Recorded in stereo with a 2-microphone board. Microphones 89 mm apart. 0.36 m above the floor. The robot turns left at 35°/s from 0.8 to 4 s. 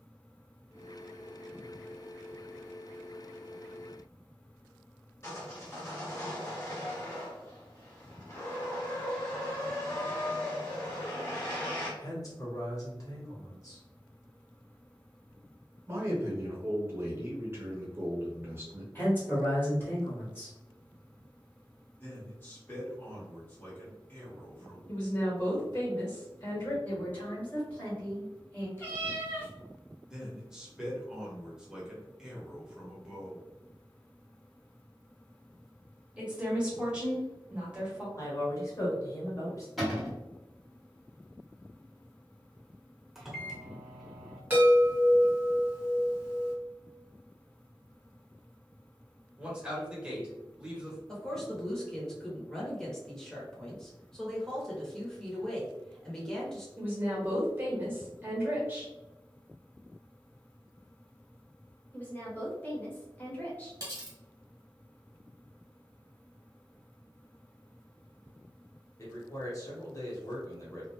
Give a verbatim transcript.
Hence arise entanglements. My opinion, old lady, returned the golden dustman. Hence arise entanglements. Then it sped onwards like an arrow from... It was now both famous and rich. There were times of plenty and... Then it sped onwards like an arrow from a bow. It's their misfortune, not their fault. I've already spoken to him about... Once out of the gate, leaves the... Of course, the Blueskins couldn't run against these sharp points, so they halted a few feet away and began to... It was now both famous and rich. He was now both famous and rich. It required several days working the river.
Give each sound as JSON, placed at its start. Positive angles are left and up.
{"t": 5.2, "sound": "sawing", "side_deg": 30, "distance_m": 1.1}
{"t": 12.0, "sound": "a man speaking", "side_deg": 40, "distance_m": 1.0}
{"t": 15.9, "sound": "a man speaking", "side_deg": -30, "distance_m": 1.0}
{"t": 18.9, "sound": "a man speaking", "side_deg": 25, "distance_m": 1.5}
{"t": 22.0, "sound": "a man speaking", "side_deg": 20, "distance_m": 1.5}
{"t": 24.9, "sound": "a woman speaking", "side_deg": 30, "distance_m": 1.3}
{"t": 26.8, "sound": "a woman speaking", "side_deg": 20, "distance_m": 1.6}
{"t": 28.8, "sound": "a cat meowing", "side_deg": 30, "distance_m": 1.5}
{"t": 30.1, "sound": "a man speaking", "side_deg": -10, "distance_m": 0.9}
{"t": 36.2, "sound": "a woman speaking", "side_deg": -10, "distance_m": 1.3}
{"t": 38.1, "sound": "a woman speaking", "side_deg": 35, "distance_m": 1.1}
{"t": 39.8, "sound": "a cupboard door", "side_deg": 0, "distance_m": 1.6}
{"t": 43.1, "sound": "a microwave", "side_deg": -5, "distance_m": 0.6}
{"t": 44.5, "sound": "a chime", "side_deg": -25, "distance_m": 1.6}
{"t": 49.4, "sound": "a man speaking", "side_deg": -10, "distance_m": 1.2}
{"t": 51.1, "sound": "a woman speaking", "side_deg": 5, "distance_m": 0.8}
{"t": 56.8, "sound": "a woman speaking", "side_deg": -25, "distance_m": 1.2}
{"t": 61.9, "sound": "a woman speaking", "side_deg": 20, "distance_m": 0.8}
{"t": 63.8, "sound": "cutlery clinking", "side_deg": -40, "distance_m": 1.1}
{"t": 69.0, "sound": "a man speaking", "side_deg": 40, "distance_m": 1.0}